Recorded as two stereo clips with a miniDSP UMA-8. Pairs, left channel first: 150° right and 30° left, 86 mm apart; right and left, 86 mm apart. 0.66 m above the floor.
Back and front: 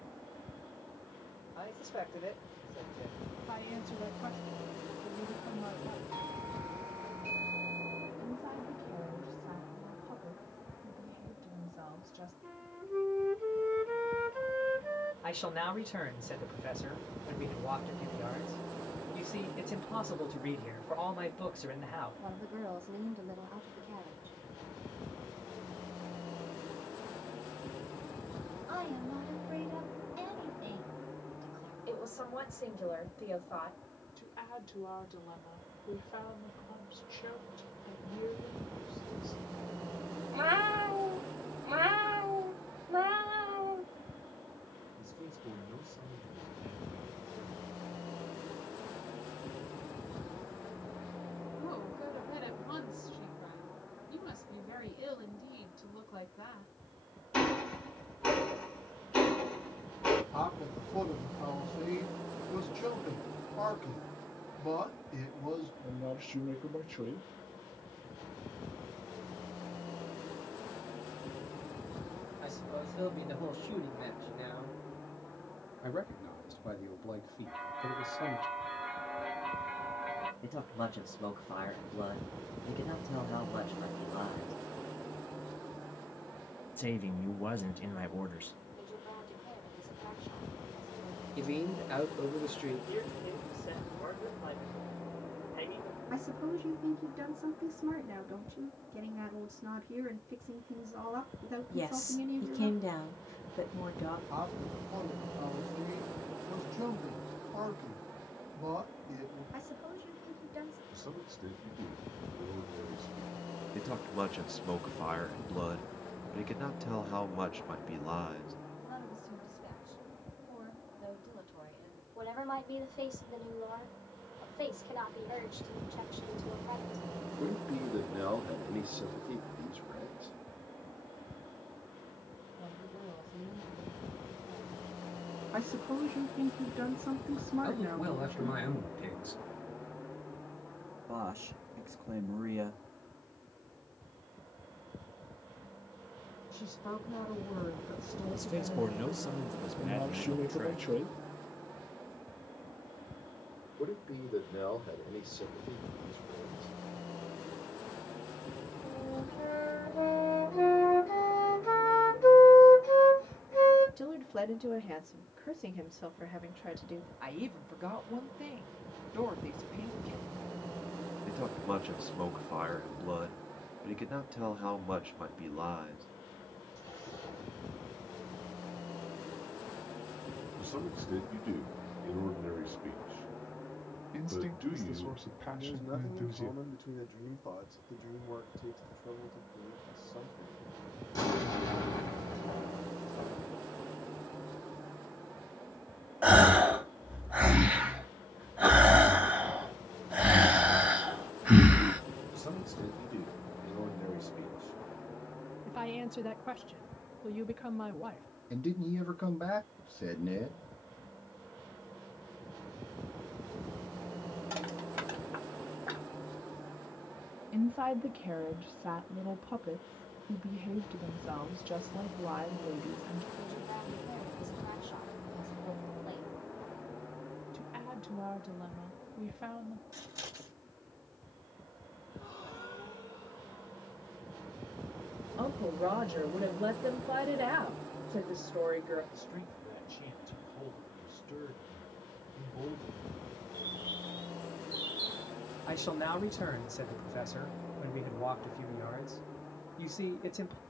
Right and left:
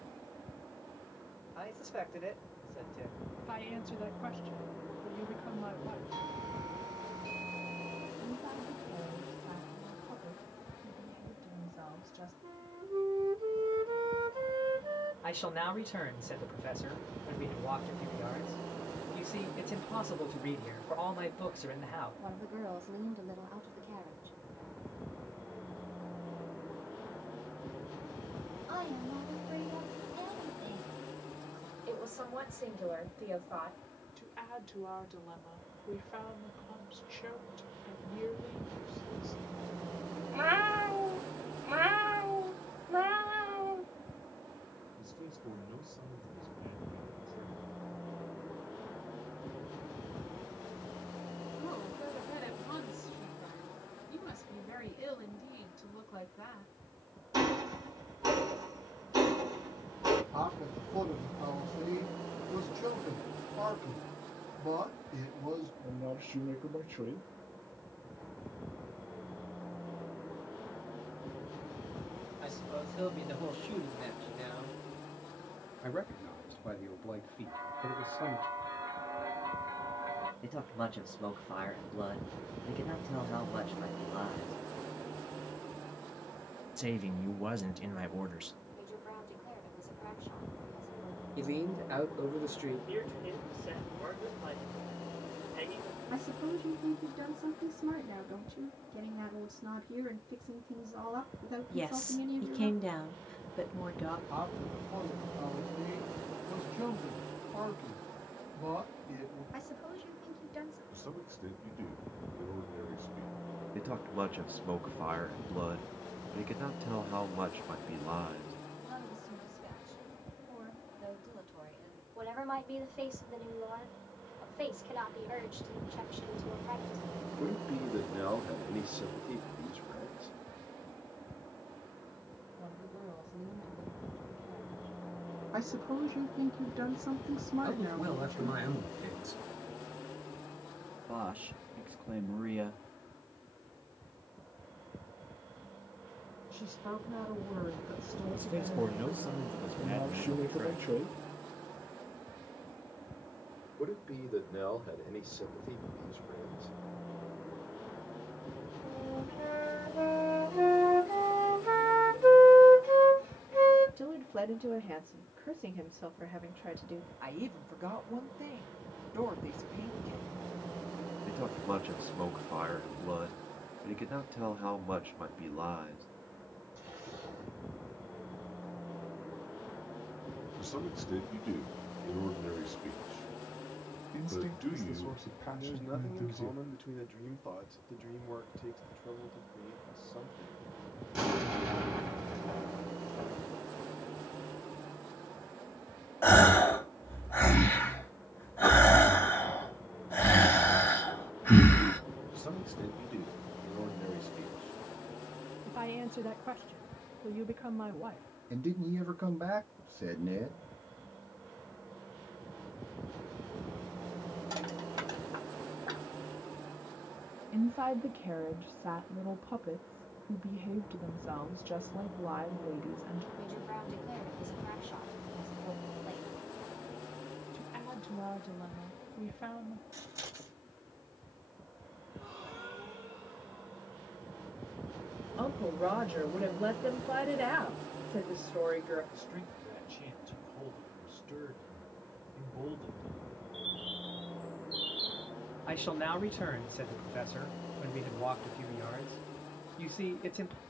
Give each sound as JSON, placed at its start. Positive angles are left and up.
{"t": 1.6, "sound": "a man speaking", "azimuth_deg": -175, "distance_m": 1.6}
{"t": 3.4, "sound": "a woman speaking", "azimuth_deg": -170, "distance_m": 0.9}
{"t": 6.1, "sound": "a doorbell", "azimuth_deg": 85, "distance_m": 2.0}
{"t": 8.2, "sound": "a woman speaking", "azimuth_deg": 60, "distance_m": 1.2}
{"t": 12.4, "sound": "a flute", "azimuth_deg": 105, "distance_m": 0.6}
{"t": 15.2, "sound": "a man speaking", "azimuth_deg": -100, "distance_m": 1.2}
{"t": 22.2, "sound": "a woman speaking", "azimuth_deg": 65, "distance_m": 0.8}
{"t": 28.7, "sound": "a woman speaking", "azimuth_deg": 85, "distance_m": 1.6}
{"t": 31.9, "sound": "a woman speaking", "azimuth_deg": 155, "distance_m": 2.0}
{"t": 34.2, "sound": "a woman speaking", "azimuth_deg": 180, "distance_m": 1.7}
{"t": 40.3, "sound": "a cat meowing", "azimuth_deg": 40, "distance_m": 0.6}
{"t": 45.0, "sound": "a man speaking", "azimuth_deg": 85, "distance_m": 1.9}
{"t": 51.6, "sound": "a woman speaking", "azimuth_deg": -135, "distance_m": 1.6}
{"t": 57.3, "sound": "ticking", "azimuth_deg": 130, "distance_m": 1.5}
{"t": 60.3, "sound": "a man speaking", "azimuth_deg": 125, "distance_m": 1.7}
{"t": 65.8, "sound": "a man speaking", "azimuth_deg": 130, "distance_m": 1.1}
{"t": 72.4, "sound": "a man speaking", "azimuth_deg": -170, "distance_m": 1.5}
{"t": 75.8, "sound": "a man speaking", "azimuth_deg": -155, "distance_m": 0.8}
{"t": 77.5, "sound": "a bell", "azimuth_deg": 110, "distance_m": 0.5}
{"t": 80.4, "sound": "a man speaking", "azimuth_deg": -165, "distance_m": 0.9}
{"t": 86.8, "sound": "a man speaking", "azimuth_deg": 165, "distance_m": 0.6}
{"t": 88.7, "sound": "a woman speaking", "azimuth_deg": -145, "distance_m": 1.7}
{"t": 91.4, "sound": "a man speaking", "azimuth_deg": 135, "distance_m": 1.3}
{"t": 92.8, "sound": "a man speaking", "azimuth_deg": 160, "distance_m": 2.0}
{"t": 96.1, "sound": "a woman speaking", "azimuth_deg": 75, "distance_m": 1.5}
{"t": 101.7, "sound": "a woman speaking", "azimuth_deg": -165, "distance_m": 0.8}
{"t": 104.3, "sound": "a man speaking", "azimuth_deg": 35, "distance_m": 1.1}
{"t": 109.5, "sound": "a woman speaking", "azimuth_deg": 0, "distance_m": 1.2}
{"t": 110.9, "sound": "a man speaking", "azimuth_deg": 35, "distance_m": 0.7}
{"t": 113.8, "sound": "a man speaking", "azimuth_deg": 130, "distance_m": 0.5}
{"t": 118.8, "sound": "a woman speaking", "azimuth_deg": 175, "distance_m": 2.0}
{"t": 122.2, "sound": "a woman speaking", "azimuth_deg": 165, "distance_m": 2.0}
{"t": 127.4, "sound": "a man speaking", "azimuth_deg": 55, "distance_m": 0.9}
{"t": 132.6, "sound": "a woman speaking", "azimuth_deg": 160, "distance_m": 2.0}
{"t": 135.5, "sound": "a woman speaking", "azimuth_deg": 80, "distance_m": 0.9}
{"t": 137.6, "sound": "a man speaking", "azimuth_deg": 140, "distance_m": 1.8}
{"t": 141.1, "sound": "a man speaking", "azimuth_deg": 35, "distance_m": 0.6}
{"t": 146.5, "sound": "a woman speaking", "azimuth_deg": 160, "distance_m": 2.5}
{"t": 148.3, "sound": "a man speaking", "azimuth_deg": 115, "distance_m": 0.5}
{"t": 149.8, "sound": "a man speaking", "azimuth_deg": 110, "distance_m": 0.6}
{"t": 153.8, "sound": "a man speaking", "azimuth_deg": -160, "distance_m": 1.8}
{"t": 158.8, "sound": "a flute", "azimuth_deg": 155, "distance_m": 2.0}
{"t": 164.0, "sound": "a woman speaking", "azimuth_deg": 130, "distance_m": 0.9}
{"t": 167.2, "sound": "a woman speaking", "azimuth_deg": 95, "distance_m": 0.9}
{"t": 171.3, "sound": "a man speaking", "azimuth_deg": 75, "distance_m": 0.6}
{"t": 176.8, "sound": "a zipper", "azimuth_deg": 155, "distance_m": 2.0}
{"t": 180.6, "sound": "a man speaking", "azimuth_deg": 5, "distance_m": 0.8}
{"t": 184.1, "sound": "a man speaking", "azimuth_deg": -55, "distance_m": 0.9}
{"t": 185.5, "sound": "a man speaking", "azimuth_deg": -170, "distance_m": 1.2}
{"t": 191.1, "sound": "an explosion", "azimuth_deg": 170, "distance_m": 2.0}
{"t": 196.2, "sound": "a gasp", "azimuth_deg": -40, "distance_m": 0.6}
{"t": 202.3, "sound": "a man speaking", "azimuth_deg": -165, "distance_m": 1.5}
{"t": 205.7, "sound": "a woman speaking", "azimuth_deg": 110, "distance_m": 0.5}
{"t": 208.5, "sound": "a man speaking", "azimuth_deg": 140, "distance_m": 0.8}
{"t": 214.5, "sound": "crushing", "azimuth_deg": 85, "distance_m": 1.6}
{"t": 217.5, "sound": "a woman speaking", "azimuth_deg": 75, "distance_m": 0.6}
{"t": 223.4, "sound": "a woman speaking", "azimuth_deg": -165, "distance_m": 1.9}
{"t": 227.5, "sound": "a woman speaking", "azimuth_deg": -35, "distance_m": 0.6}
{"t": 229.9, "sound": "scissors", "azimuth_deg": 55, "distance_m": 1.1}
{"t": 232.1, "sound": "a gasp", "azimuth_deg": 170, "distance_m": 2.0}
{"t": 235.4, "sound": "a woman speaking", "azimuth_deg": 15, "distance_m": 0.8}
{"t": 239.1, "sound": "a man speaking", "azimuth_deg": 165, "distance_m": 2.0}
{"t": 243.5, "sound": "a bird", "azimuth_deg": 0, "distance_m": 0.9}
{"t": 245.7, "sound": "a man speaking", "azimuth_deg": -155, "distance_m": 0.7}